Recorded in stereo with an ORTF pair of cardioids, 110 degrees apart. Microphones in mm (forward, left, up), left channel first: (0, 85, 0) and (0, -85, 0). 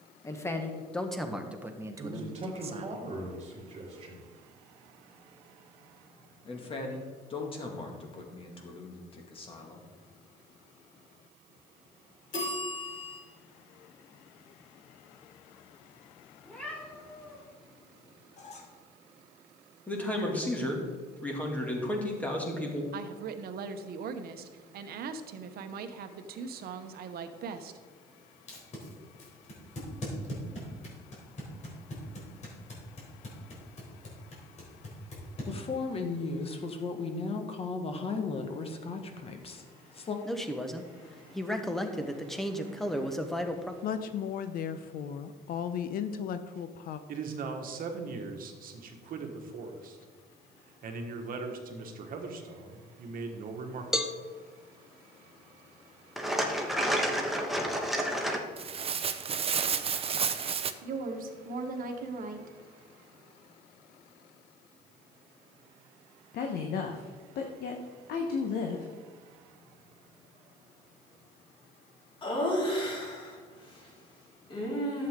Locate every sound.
0.2 s a man speaking: 20° left, 1.5 m; by 3.0 s 45° right, 1.3 m
2.0 s a man speaking: 40° right, 3.5 m
6.5 s a man speaking: 30° left, 2 m
12.3 s a bell: 55° left, 4.5 m
16.4 s a cat meowing: 5° left, 2.5 m
18.4 s a squeak: 40° left, 1.7 m
19.9 s a man speaking: 10° left, 2.5 m
22.9 s a woman speaking: 65° right, 1.0 m
28.5 s tape being pulled: 40° left, 3.5 m
35.5 s a woman speaking: 35° left, 1.5 m
40.2 s a man speaking: straight ahead, 1.1 m
43.8 s a woman speaking: 60° left, 0.6 m
47.1 s a man speaking: 60° right, 1.5 m
53.9 s a cowbell: 5° right, 0.7 m
56.2 s a rattle: straight ahead, 1.2 m
58.6 s tearing paper: 35° right, 0.6 m
60.8 s a woman speaking: 55° right, 1.5 m
66.3 s a woman speaking: 65° left, 1.1 m
72.2 s laughter: 30° left, 4 m